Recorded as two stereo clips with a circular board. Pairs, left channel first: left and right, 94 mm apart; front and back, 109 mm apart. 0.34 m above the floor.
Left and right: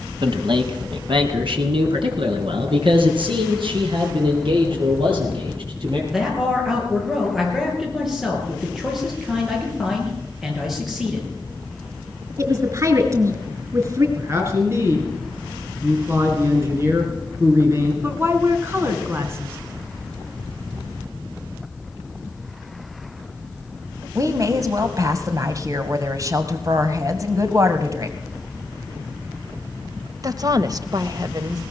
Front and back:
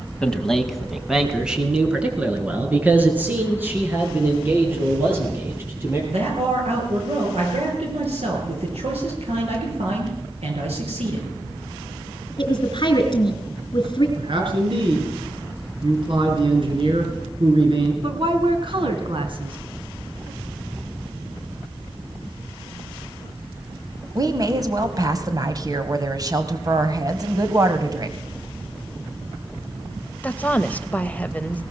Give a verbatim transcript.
Hunter Lake, the big banker, she knew particularly well, because it seemed she had been engaged or was engaged to marry. That bar Outwood Road I drafted myself with the choicest kind I could find, and I succeeded. It was the pirate deed, with three... Perhaps indeed, replied the engineer, who remained... But why wear colored glasses? We may as well pass the night here where there is shelter for our heads and good water to drink. That's honest, by heavens.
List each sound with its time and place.
0.2 s a man speaking: 80° right, 2 m; by 6.0 s 115° right, 9 m
6.1 s a man speaking: 175° right, 8 m
12.4 s a woman speaking: 40° right, 4 m
14.2 s a man speaking: 150° right, 5 m
18.0 s a woman speaking: 150° right, 3 m
24.1 s a woman speaking: 135° right, 1.9 m
30.2 s a woman speaking: 70° right, 1.1 m